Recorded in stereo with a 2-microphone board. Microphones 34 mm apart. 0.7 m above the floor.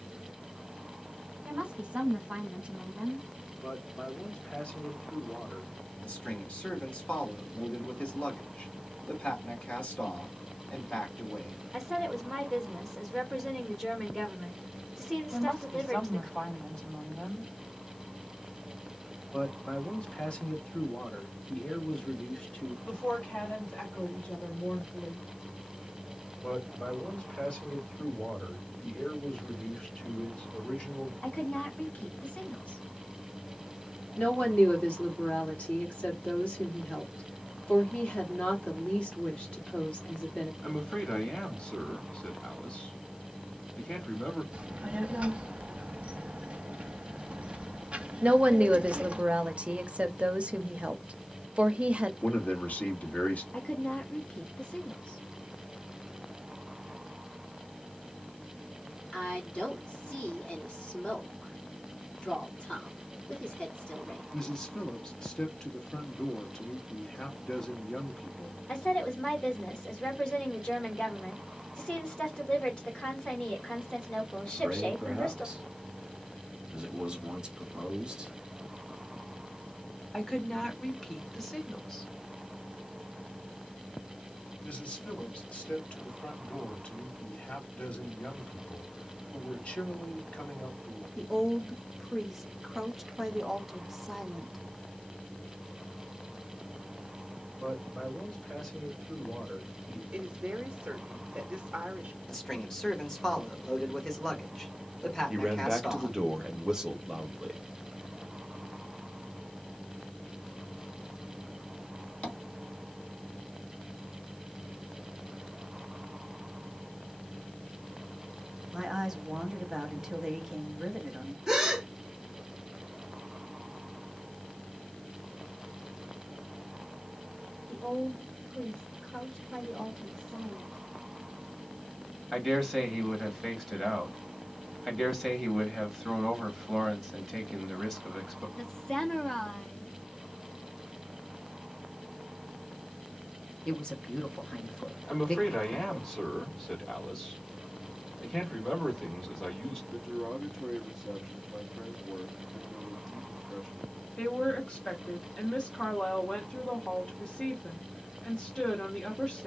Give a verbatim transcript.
There must be some refinement among them. But by one's passing it through water. A string of servants followed, loaded with his luggage. The Patna cast off and backed away. I said it was my business, as representing the German government, to see the there stuff delivered to the... There must be some refinement among them. But by one's passing it through water, the air was reduced to... The four cannons echoed each other mournfully. But by one's passing it through water, the air was reduced to its original... I could not repeat the signals. No one knew of his liberality except those whom he helped, for he had not the least wish to pose as a benefactor. I'm afraid I am, sir, said Alice. You can't remember? I don't know. No one knew of his liberality except those whom he helped, for he had... One of them received a very... I could not repeat the signals. I don't see any smoke, drawled Tom, with his head still raised. Missus Phillips stepped to the front door to meet the half-dozen young people. I said it was my business, as representing the German government, to see the stuff delivered to the consignee at Constantinople, shipshape from Bristol. As it was once proposed. I could not repeat the signals. Missus Phillips stepped to the front door to meet the half-dozen young people who were cheerily coming up the... The old priest crouched by the altar, silent. But by one's passing it through water... It is very certain that this Irish... A string of servants followed, loaded with his luggage. The Patna he ran back off. to the door and whistled loudly. My eyes wandered about until they became riveted on me. The old priest crouched by the altar, silent. I dare say he would have faced it out. I dare say he would have thrown over Florence and taken the risk of exposure. The samurai! It was a beautiful hindfoot. I'm afraid I am, sir, said Alice. I can't remember things as I used. The derogatory reception my friends were made a deep impression. They were expected, and Miss Carlyle went through the hall to receive them, and stood on the upper stairs.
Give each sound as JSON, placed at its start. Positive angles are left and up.
{"t": 1.4, "sound": "a woman speaking", "side_deg": -30, "distance_m": 1.0}
{"t": 3.6, "sound": "a man speaking", "side_deg": 35, "distance_m": 1.3}
{"t": 6.0, "sound": "a man speaking", "side_deg": 50, "distance_m": 1.6}
{"t": 11.7, "sound": "a woman speaking", "side_deg": 5, "distance_m": 0.9}
{"t": 15.3, "sound": "a woman speaking", "side_deg": 35, "distance_m": 2.5}
{"t": 19.3, "sound": "a man speaking", "side_deg": 40, "distance_m": 0.8}
{"t": 22.9, "sound": "a woman speaking", "side_deg": 45, "distance_m": 2.0}
{"t": 26.4, "sound": "a man speaking", "side_deg": 40, "distance_m": 2.5}
{"t": 31.2, "sound": "a woman speaking", "side_deg": 55, "distance_m": 1.8}
{"t": 34.2, "sound": "a woman speaking", "side_deg": 40, "distance_m": 1.7}
{"t": 40.6, "sound": "a man speaking", "side_deg": 35, "distance_m": 1.3}
{"t": 44.5, "sound": "a child speaking", "side_deg": -40, "distance_m": 0.6}
{"t": 48.2, "sound": "a woman speaking", "side_deg": -35, "distance_m": 0.6}
{"t": 52.2, "sound": "a man speaking", "side_deg": 55, "distance_m": 0.9}
{"t": 53.5, "sound": "a woman speaking", "side_deg": 35, "distance_m": 0.6}
{"t": 59.1, "sound": "a woman speaking", "side_deg": 40, "distance_m": 1.7}
{"t": 64.3, "sound": "a man speaking", "side_deg": 25, "distance_m": 0.6}
{"t": 68.7, "sound": "a woman speaking", "side_deg": 30, "distance_m": 1.6}
{"t": 74.5, "sound": "a man speaking", "side_deg": -25, "distance_m": 1.2}
{"t": 80.1, "sound": "a woman speaking", "side_deg": 10, "distance_m": 1.0}
{"t": 84.6, "sound": "a man speaking", "side_deg": 40, "distance_m": 2.5}
{"t": 91.2, "sound": "a woman speaking", "side_deg": 0, "distance_m": 0.7}
{"t": 97.6, "sound": "a man speaking", "side_deg": 10, "distance_m": 2.5}
{"t": 100.1, "sound": "a woman speaking", "side_deg": -35, "distance_m": 0.6}
{"t": 102.3, "sound": "a man speaking", "side_deg": 15, "distance_m": 1.3}
{"t": 105.3, "sound": "a man speaking", "side_deg": -15, "distance_m": 0.7}
{"t": 112.2, "sound": "tapping", "side_deg": 45, "distance_m": 1.0}
{"t": 118.7, "sound": "a woman speaking", "side_deg": -15, "distance_m": 0.9}
{"t": 121.5, "sound": "a gasp", "side_deg": -10, "distance_m": 0.7}
{"t": 127.7, "sound": "a woman speaking", "side_deg": 10, "distance_m": 1.2}
{"t": 132.3, "sound": "a man speaking", "side_deg": 10, "distance_m": 1.1}
{"t": 138.6, "sound": "a woman speaking", "side_deg": 20, "distance_m": 0.6}
{"t": 143.7, "sound": "a woman speaking", "side_deg": 30, "distance_m": 0.9}
{"t": 145.1, "sound": "a man speaking", "side_deg": 20, "distance_m": 2.0}
{"t": 149.9, "sound": "a man speaking", "side_deg": -5, "distance_m": 1.7}
{"t": 154.2, "sound": "a woman speaking", "side_deg": 35, "distance_m": 0.8}